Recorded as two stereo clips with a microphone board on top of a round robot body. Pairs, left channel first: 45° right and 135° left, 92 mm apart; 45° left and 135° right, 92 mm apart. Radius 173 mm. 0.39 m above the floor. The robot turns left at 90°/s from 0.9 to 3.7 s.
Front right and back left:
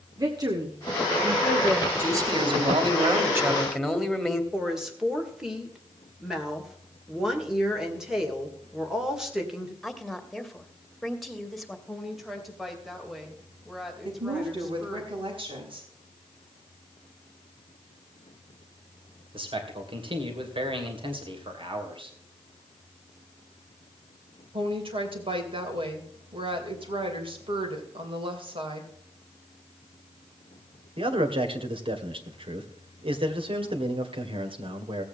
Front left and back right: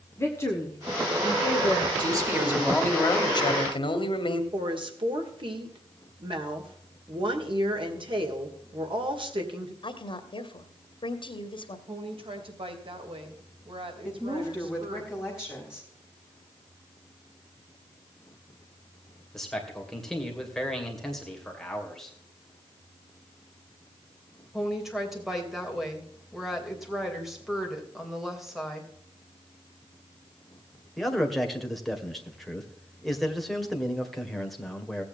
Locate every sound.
0.2 s a woman speaking: 100° left, 2 m; by 1.9 s 10° left, 2 m
2.0 s a man speaking: 160° right, 2 m; by 4.4 s 45° left, 2 m
4.5 s a woman speaking: 140° right, 2.5 m
9.8 s a woman speaking: 45° left, 1.9 m
11.9 s a woman speaking: 135° right, 2.5 m
14.1 s a woman speaking: 140° left, 4 m
19.3 s a man speaking: 130° left, 2.5 m
24.5 s a woman speaking: 140° left, 3.5 m
31.0 s a man speaking: 135° left, 2 m